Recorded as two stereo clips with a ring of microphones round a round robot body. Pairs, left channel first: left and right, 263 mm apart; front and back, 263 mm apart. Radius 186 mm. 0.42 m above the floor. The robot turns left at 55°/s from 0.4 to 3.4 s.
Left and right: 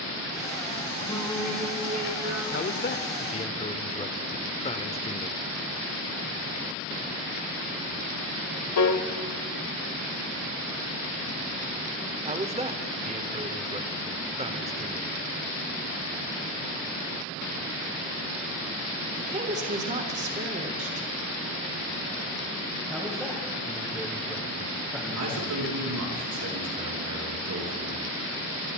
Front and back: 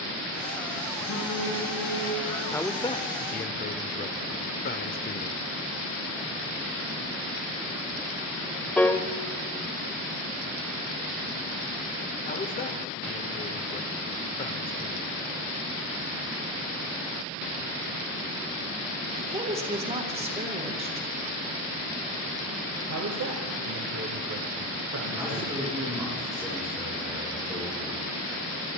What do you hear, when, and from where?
1.1 s singing: 20° left, 5.5 m; by 2.4 s 50° right, 5.5 m
2.5 s a man speaking: 80° left, 1.0 m; by 5.4 s 35° left, 1.0 m
8.8 s a piano: 85° left, 1.2 m
12.2 s a man speaking: 40° right, 1.2 m
19.2 s a woman speaking: 130° right, 1.6 m
22.9 s a man speaking: straight behind, 1.6 m
25.2 s a man speaking: 100° right, 5 m